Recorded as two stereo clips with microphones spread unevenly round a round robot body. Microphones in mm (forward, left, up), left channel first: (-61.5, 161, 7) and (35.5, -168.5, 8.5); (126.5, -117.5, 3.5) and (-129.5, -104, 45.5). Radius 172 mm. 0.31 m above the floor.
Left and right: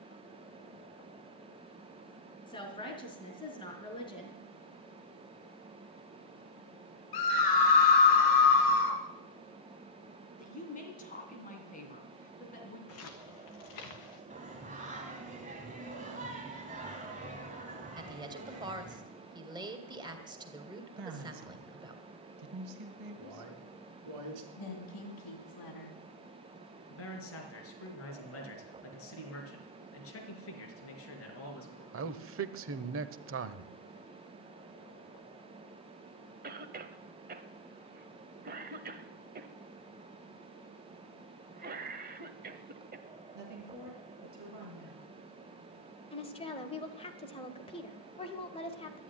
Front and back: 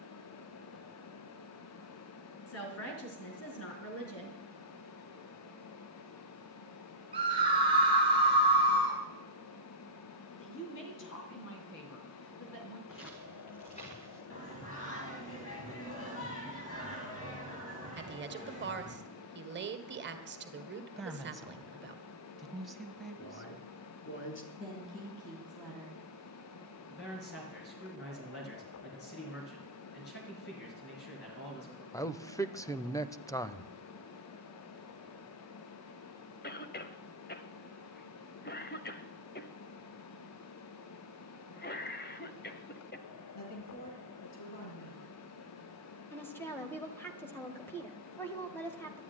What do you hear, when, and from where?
2.5 s a woman speaking: 30° left, 3.5 m
7.1 s a scream: 100° left, 2.5 m
10.4 s a woman speaking: 40° left, 3 m
12.9 s footsteps: 55° left, 1.6 m; by 14.2 s 75° left, 2.5 m
14.3 s singing: 5° right, 3 m
18.0 s a woman speaking: 145° right, 2.0 m
21.0 s a woman speaking: 90° right, 2.5 m
23.2 s a man speaking: 40° right, 4 m
24.6 s a woman speaking: 85° left, 2.5 m
26.9 s a man speaking: 55° left, 4 m
31.9 s a man speaking: 60° right, 1.0 m
36.4 s a cough: 20° right, 1.4 m
43.3 s a woman speaking: 10° right, 6 m
46.1 s a woman speaking: 50° left, 1.5 m